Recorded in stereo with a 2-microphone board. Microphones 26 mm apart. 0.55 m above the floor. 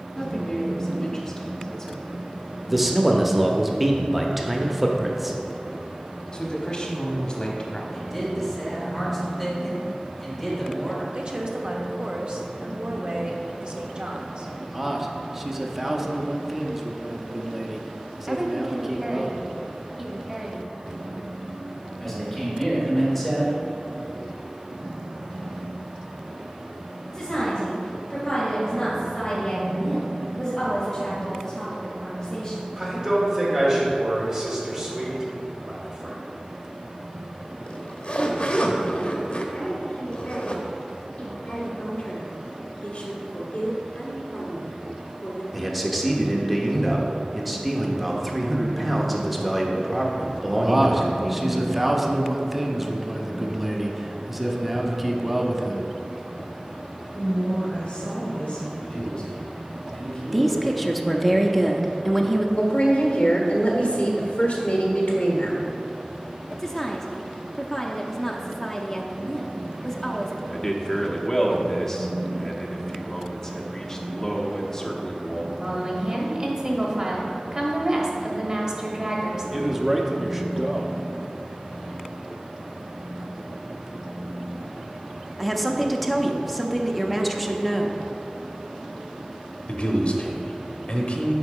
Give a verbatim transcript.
I think maybe it was an interesting. The snow on this log was beaten by tiny footprints. So the Christian woman was late to ground. Did the sad hearts of the and did the more? They chose the Latin chorus and one way to Saint John's. Ah, she's a thousand and one things, replied the good lady. Everything can carry, even carry. As they came near, the man said, Society, provided it was not society I admit, was always attracted to the topic of conversation. I don't think I should worry, Sister Sweet. They had succeeded in digging up and stealing about three hundred pounds of this valuable property belonging ah, to she's a thousand and one things, replied the good lady, as if now to keep well with him. These pictures were very good, and when he would well, bring you here and let me see the first meeting between them. Society, provided it was not society at the end, was always a I did fairly well in this, and in a few moments had reached the low and circling wall. Following him, in single file, come the rest of the master draggers. It is right that you should go. I have something to tell you, something that your master should know. The Gilu's came, and the king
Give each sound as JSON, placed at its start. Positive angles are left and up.
{"t": 0.1, "sound": "a woman speaking", "side_deg": 20, "distance_m": 1.1}
{"t": 2.7, "sound": "a man speaking", "side_deg": -5, "distance_m": 0.7}
{"t": 6.3, "sound": "a man speaking", "side_deg": 35, "distance_m": 0.8}
{"t": 7.9, "sound": "a man speaking", "side_deg": 0, "distance_m": 2.0}
{"t": 11.1, "sound": "a woman speaking", "side_deg": -40, "distance_m": 1.0}
{"t": 14.7, "sound": "a man speaking", "side_deg": -10, "distance_m": 0.7}
{"t": 18.3, "sound": "a woman speaking", "side_deg": -10, "distance_m": 0.9}
{"t": 22.0, "sound": "a man speaking", "side_deg": 5, "distance_m": 2.0}
{"t": 27.1, "sound": "a woman speaking", "side_deg": 15, "distance_m": 2.0}
{"t": 32.8, "sound": "a man speaking", "side_deg": -25, "distance_m": 2.0}
{"t": 37.7, "sound": "a zipper", "side_deg": 50, "distance_m": 0.8}
{"t": 39.5, "sound": "a woman speaking", "side_deg": 55, "distance_m": 2.0}
{"t": 41.5, "sound": "a woman speaking", "side_deg": 50, "distance_m": 1.5}
{"t": 45.5, "sound": "a man speaking", "side_deg": 0, "distance_m": 1.0}
{"t": 50.6, "sound": "a man speaking", "side_deg": -5, "distance_m": 0.8}
{"t": 57.1, "sound": "a woman speaking", "side_deg": 65, "distance_m": 1.8}
{"t": 58.8, "sound": "a man speaking", "side_deg": 25, "distance_m": 2.5}
{"t": 60.3, "sound": "a woman speaking", "side_deg": 0, "distance_m": 0.6}
{"t": 62.6, "sound": "a woman speaking", "side_deg": 55, "distance_m": 1.4}
{"t": 66.6, "sound": "a woman speaking", "side_deg": 15, "distance_m": 0.6}
{"t": 70.5, "sound": "a man speaking", "side_deg": 20, "distance_m": 0.9}
{"t": 75.6, "sound": "a woman speaking", "side_deg": -25, "distance_m": 1.2}
{"t": 79.5, "sound": "a man speaking", "side_deg": -10, "distance_m": 0.7}
{"t": 85.4, "sound": "a woman speaking", "side_deg": 0, "distance_m": 0.7}
{"t": 89.7, "sound": "a man speaking", "side_deg": 50, "distance_m": 0.9}